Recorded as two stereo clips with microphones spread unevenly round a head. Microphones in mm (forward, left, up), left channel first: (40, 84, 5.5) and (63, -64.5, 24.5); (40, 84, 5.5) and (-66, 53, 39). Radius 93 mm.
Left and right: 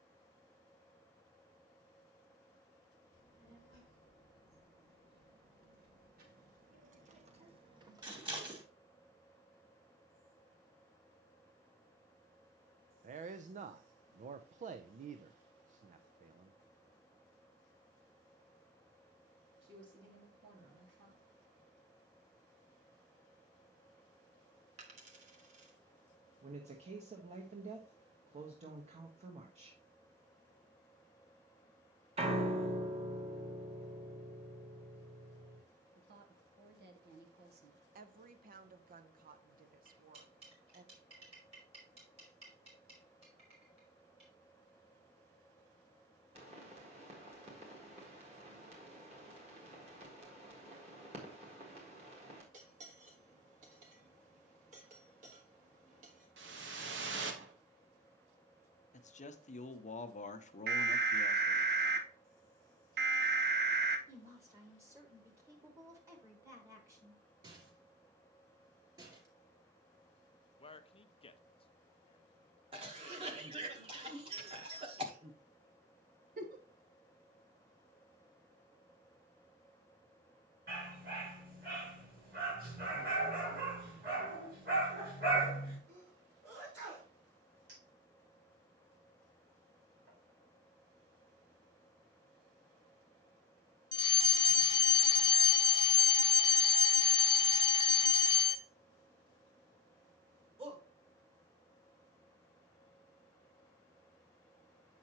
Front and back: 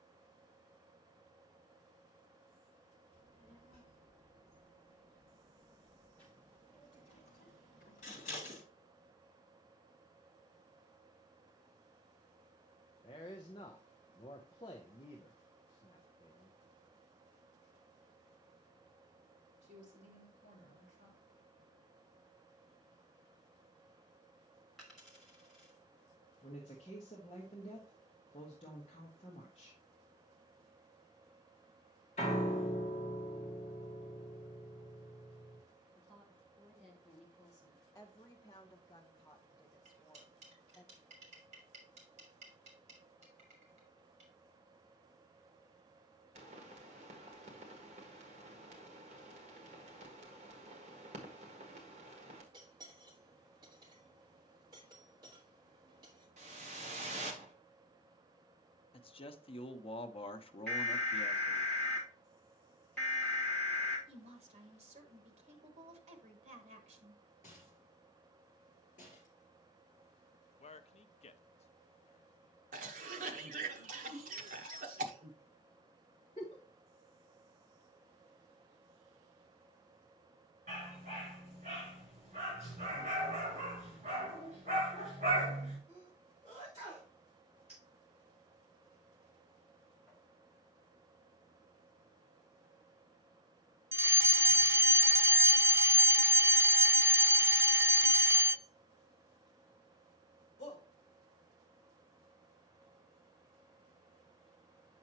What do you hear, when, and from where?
3.1 s a child speaking: 100° right, 3.5 m; by 8.4 s 10° right, 1.5 m
8.0 s scissors: 20° right, 2.5 m
13.0 s a man speaking: 40° right, 0.5 m
19.6 s a woman speaking: 115° right, 3 m
24.8 s a dropped coin: 90° right, 1.2 m
26.4 s a woman speaking: 35° right, 1.2 m
32.2 s a piano: 30° right, 1.7 m
36.0 s a woman speaking: 70° right, 1.5 m
38.0 s a woman speaking: 50° right, 0.9 m
39.9 s cutlery clinking: 140° right, 2.5 m
46.4 s a pop: 140° right, 1.6 m
52.5 s cutlery clinking: 115° right, 1.3 m
56.4 s a whoosh: 115° right, 1.1 m
58.9 s a man speaking: 60° left, 0.8 m
60.7 s an alarm: 75° right, 1.4 m
64.1 s a woman speaking: 155° right, 1.3 m
67.4 s a rattle: 20° right, 3.5 m
70.6 s a man speaking: 45° left, 0.6 m
72.7 s a cough: 145° right, 1.1 m
74.3 s a doorbell: 125° right, 2.5 m
76.4 s a giggle: 50° right, 1.1 m
80.7 s a dog barking: 125° right, 5 m
85.9 s a sneeze: 90° right, 4.5 m
87.7 s a clink: 85° right, 4.5 m
93.9 s a fire alarm: 115° left, 0.6 m
100.6 s a shout: 30° right, 2.5 m